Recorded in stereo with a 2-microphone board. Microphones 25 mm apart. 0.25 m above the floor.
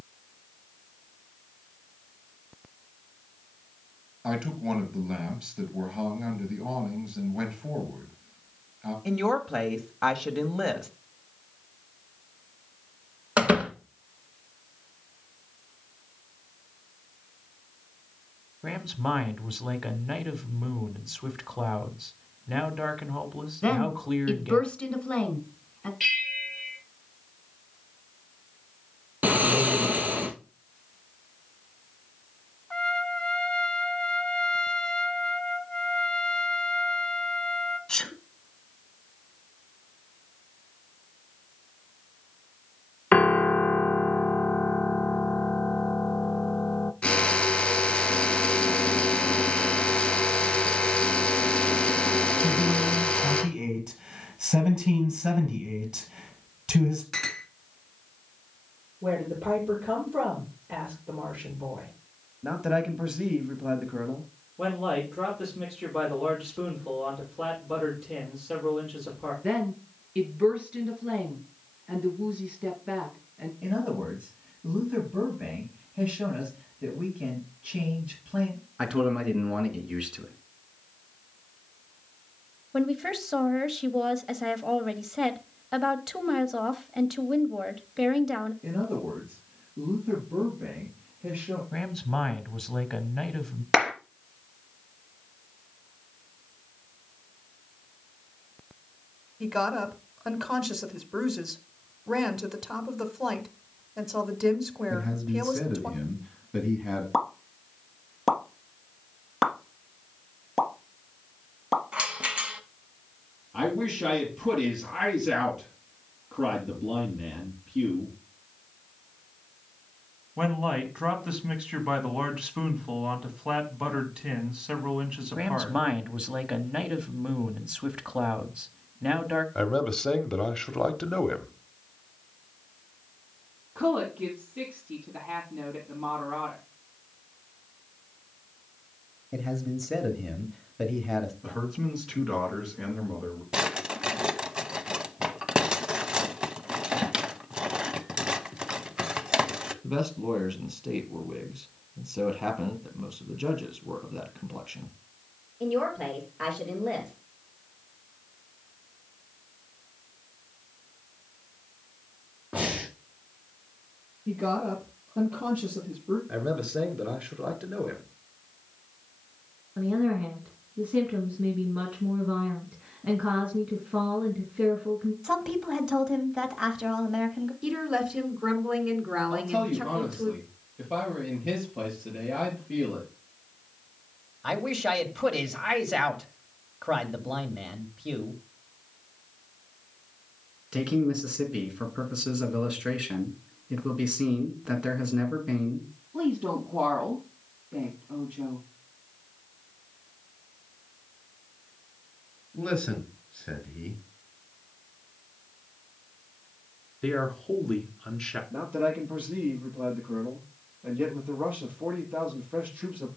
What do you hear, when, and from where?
4.2 s a man speaking: 40° right (ahead or behind), 4 m
9.1 s a woman speaking: 15° right (ahead or behind), 1.2 m
13.4 s a door slam: 50° right (ahead or behind), 1.8 m
18.6 s a man speaking: 20° right (ahead or behind), 1.4 m
23.6 s a woman speaking: 35° left (ahead or behind), 2 m
26.0 s a bell: centre (ahead or behind), 3 m
29.2 s snoring: 80° right, 1.5 m
32.7 s a trumpet: 35° left (ahead or behind), 1.0 m
37.9 s a sneeze: 20° left (ahead or behind), 1.2 m
43.1 s a piano: 80° left, 0.5 m
47.0 s a drill: 45° left (ahead or behind), 2.5 m
52.4 s a man speaking: 40° right (ahead or behind), 4.5 m
57.1 s a clink: 10° left (ahead or behind), 1.6 m
59.0 s a woman speaking: 75° right (ahead or behind), 6.5 m
62.4 s a man speaking: 30° right (ahead or behind), 1.1 m
64.6 s a man speaking: 10° right (ahead or behind), 6 m
69.4 s a woman speaking: 45° right (ahead or behind), 4 m
73.6 s a man speaking: 40° right (ahead or behind), 6 m
78.8 s a man speaking: 30° right (ahead or behind), 2.5 m
82.7 s a woman speaking: 15° right (ahead or behind), 1.0 m
88.6 s a man speaking: 75° right (ahead or behind), 5 m
91.7 s a man speaking: 5° left (ahead or behind), 1.5 m
93.7 s a clap: 15° right (ahead or behind), 3 m
99.4 s a woman speaking: 20° right (ahead or behind), 1.5 m
104.9 s a man speaking: 15° right (ahead or behind), 2 m
107.1 s a pop: 5° right (ahead or behind), 1.5 m
111.9 s a rattle: 40° right (ahead or behind), 1.4 m
113.5 s a man speaking: 10° right (ahead or behind), 6.5 m
120.4 s a man speaking: 35° right (ahead or behind), 2.5 m
125.3 s a man speaking: 40° right (ahead or behind), 1.3 m
129.6 s a man speaking: 15° left (ahead or behind), 1.0 m
133.8 s a woman speaking: 80° right, 6 m
139.3 s a man speaking: 5° right (ahead or behind), 1.3 m
141.4 s a man speaking: 20° right (ahead or behind), 3.5 m
143.5 s a drawer: 30° right (ahead or behind), 0.6 m
149.8 s a man speaking: 20° right (ahead or behind), 3 m
155.6 s a woman speaking: 20° right (ahead or behind), 6.5 m
162.5 s breathing: 65° right (ahead or behind), 2.5 m
164.3 s a woman speaking: 75° right (ahead or behind), 6 m
166.3 s a man speaking: 55° right (ahead or behind), 4 m
169.8 s a woman speaking: 55° right (ahead or behind), 2.5 m
175.2 s a woman speaking: 30° right (ahead or behind), 1.8 m
177.6 s a woman speaking: 45° right (ahead or behind), 2.5 m
179.3 s a man speaking: 20° right (ahead or behind), 6 m
184.4 s a man speaking: 15° right (ahead or behind), 1.5 m
190.7 s a man speaking: 30° right (ahead or behind), 3 m
196.1 s a woman speaking: 80° right, 6 m
202.5 s a man speaking: 35° left (ahead or behind), 3 m
207.0 s a man speaking: 10° left (ahead or behind), 2.5 m
208.5 s a man speaking: 80° right, 5.5 m